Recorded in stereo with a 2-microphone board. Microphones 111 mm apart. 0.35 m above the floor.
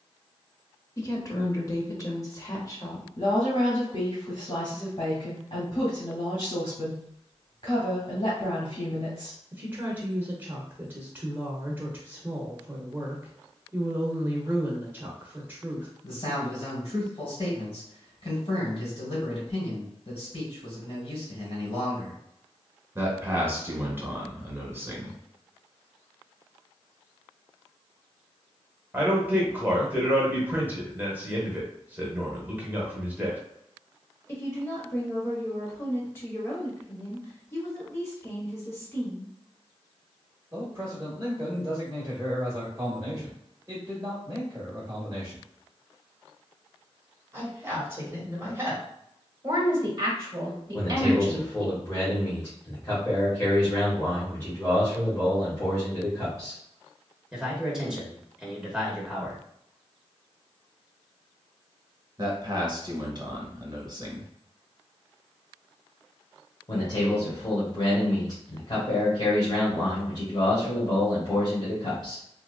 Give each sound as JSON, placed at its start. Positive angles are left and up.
{"t": 1.0, "sound": "a woman speaking", "side_deg": 30, "distance_m": 1.0}
{"t": 3.2, "sound": "a woman speaking", "side_deg": 50, "distance_m": 1.6}
{"t": 9.5, "sound": "a woman speaking", "side_deg": -20, "distance_m": 0.8}
{"t": 16.0, "sound": "a man speaking", "side_deg": 50, "distance_m": 1.8}
{"t": 22.9, "sound": "a man speaking", "side_deg": -20, "distance_m": 1.3}
{"t": 28.9, "sound": "a man speaking", "side_deg": -15, "distance_m": 1.1}
{"t": 34.3, "sound": "a woman speaking", "side_deg": 25, "distance_m": 1.2}
{"t": 40.5, "sound": "a man speaking", "side_deg": -30, "distance_m": 1.3}
{"t": 47.3, "sound": "a man speaking", "side_deg": -25, "distance_m": 1.7}
{"t": 49.4, "sound": "a woman speaking", "side_deg": -35, "distance_m": 1.7}
{"t": 50.7, "sound": "a man speaking", "side_deg": 25, "distance_m": 1.6}
{"t": 57.3, "sound": "a man speaking", "side_deg": -5, "distance_m": 1.2}
{"t": 62.2, "sound": "a man speaking", "side_deg": -40, "distance_m": 1.3}
{"t": 66.7, "sound": "a man speaking", "side_deg": 40, "distance_m": 1.7}